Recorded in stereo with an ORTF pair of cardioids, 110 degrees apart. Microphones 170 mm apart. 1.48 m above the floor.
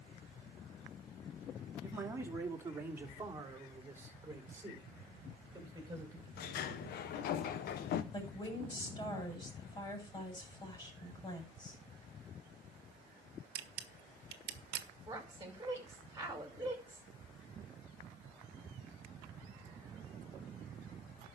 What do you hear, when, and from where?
1.8 s a man speaking: 15° right, 3 m
6.4 s a sliding door: 65° left, 1.1 m
8.1 s a woman speaking: 25° left, 7 m
13.6 s a camera shutter: 70° right, 1.5 m
15.1 s a woman speaking: 15° right, 5.5 m